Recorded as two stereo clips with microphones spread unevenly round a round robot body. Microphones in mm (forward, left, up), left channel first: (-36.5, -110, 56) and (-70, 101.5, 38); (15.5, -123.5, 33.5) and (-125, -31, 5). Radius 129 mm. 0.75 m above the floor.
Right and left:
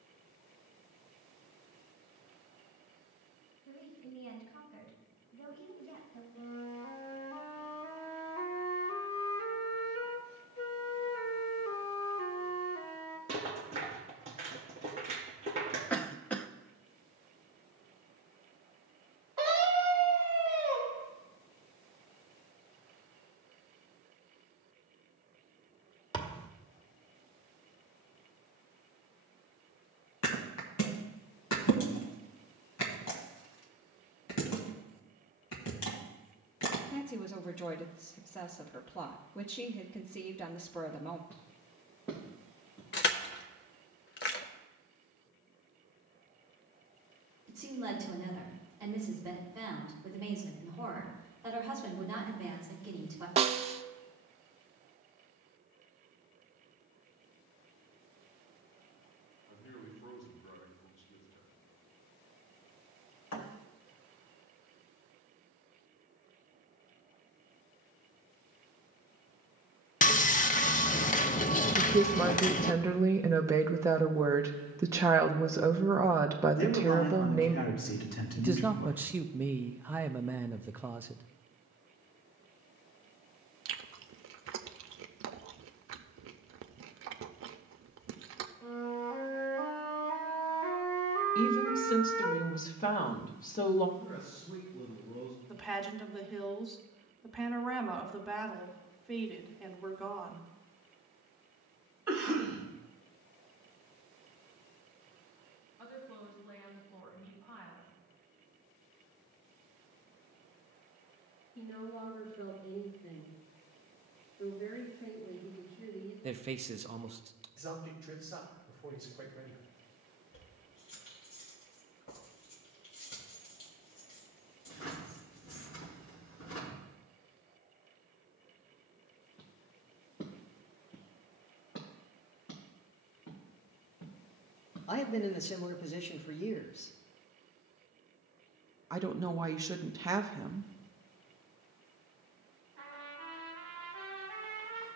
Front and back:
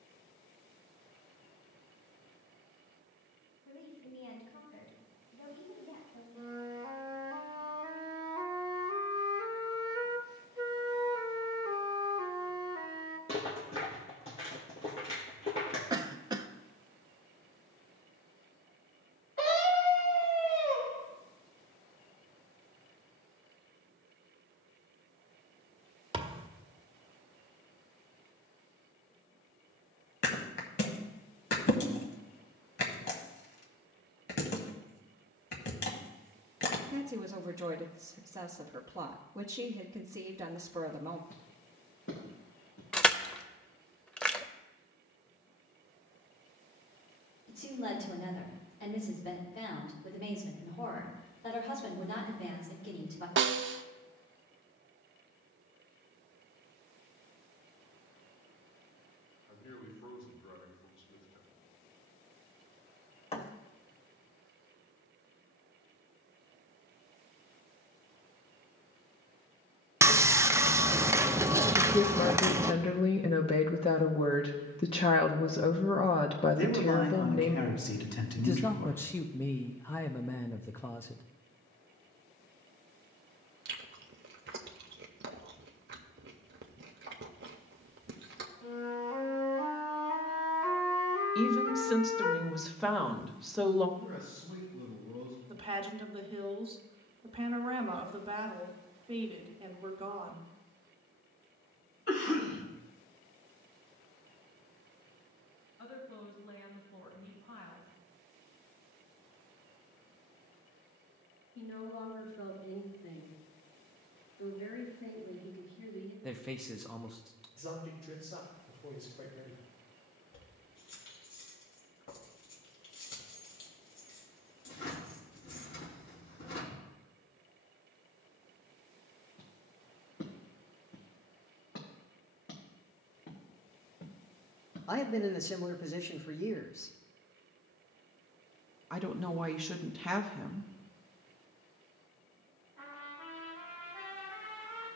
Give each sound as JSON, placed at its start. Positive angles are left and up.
{"t": 3.6, "sound": "a woman speaking", "azimuth_deg": -25, "distance_m": 5.0}
{"t": 6.3, "sound": "a flute", "azimuth_deg": -150, "distance_m": 1.2}
{"t": 13.3, "sound": "a rattle", "azimuth_deg": 30, "distance_m": 1.8}
{"t": 15.9, "sound": "a cough", "azimuth_deg": -170, "distance_m": 0.7}
{"t": 19.4, "sound": "a scream", "azimuth_deg": 25, "distance_m": 4.5}
{"t": 26.1, "sound": "a thud", "azimuth_deg": -150, "distance_m": 1.0}
{"t": 30.2, "sound": "a thud", "azimuth_deg": -50, "distance_m": 1.5}
{"t": 36.9, "sound": "a woman speaking", "azimuth_deg": -165, "distance_m": 1.1}
{"t": 41.3, "sound": "footsteps", "azimuth_deg": 5, "distance_m": 3.0}
{"t": 42.9, "sound": "crushing", "azimuth_deg": -115, "distance_m": 0.7}
{"t": 47.5, "sound": "a woman speaking", "azimuth_deg": 25, "distance_m": 3.0}
{"t": 53.4, "sound": "a snare drum", "azimuth_deg": 165, "distance_m": 0.7}
{"t": 59.5, "sound": "a man speaking", "azimuth_deg": -25, "distance_m": 3.0}
{"t": 63.3, "sound": "a thud", "azimuth_deg": -90, "distance_m": 1.3}
{"t": 70.0, "sound": "sawing", "azimuth_deg": -140, "distance_m": 0.6}
{"t": 71.7, "sound": "a woman speaking", "azimuth_deg": 30, "distance_m": 0.7}
{"t": 76.5, "sound": "a man speaking", "azimuth_deg": -50, "distance_m": 2.0}
{"t": 78.4, "sound": "a man speaking", "azimuth_deg": 50, "distance_m": 0.5}
{"t": 83.7, "sound": "chewing", "azimuth_deg": 115, "distance_m": 0.5}
{"t": 88.6, "sound": "a flute", "azimuth_deg": 0, "distance_m": 1.8}
{"t": 91.3, "sound": "a woman speaking", "azimuth_deg": -130, "distance_m": 1.3}
{"t": 94.0, "sound": "a man speaking", "azimuth_deg": -15, "distance_m": 2.5}
{"t": 95.5, "sound": "a woman speaking", "azimuth_deg": -175, "distance_m": 1.6}
{"t": 102.1, "sound": "a cough", "azimuth_deg": 20, "distance_m": 4.5}
{"t": 105.8, "sound": "a woman speaking", "azimuth_deg": 5, "distance_m": 4.0}
{"t": 111.5, "sound": "a woman speaking", "azimuth_deg": -25, "distance_m": 2.0}
{"t": 116.2, "sound": "a man speaking", "azimuth_deg": 75, "distance_m": 0.6}
{"t": 117.6, "sound": "a man speaking", "azimuth_deg": 25, "distance_m": 4.5}
{"t": 120.3, "sound": "keys jangling", "azimuth_deg": -30, "distance_m": 3.0}
{"t": 124.7, "sound": "a drawer", "azimuth_deg": -40, "distance_m": 3.0}
{"t": 129.4, "sound": "footsteps", "azimuth_deg": 5, "distance_m": 3.0}
{"t": 134.9, "sound": "a man speaking", "azimuth_deg": -110, "distance_m": 1.0}
{"t": 138.9, "sound": "a woman speaking", "azimuth_deg": 90, "distance_m": 0.7}
{"t": 142.8, "sound": "a trumpet", "azimuth_deg": 50, "distance_m": 3.5}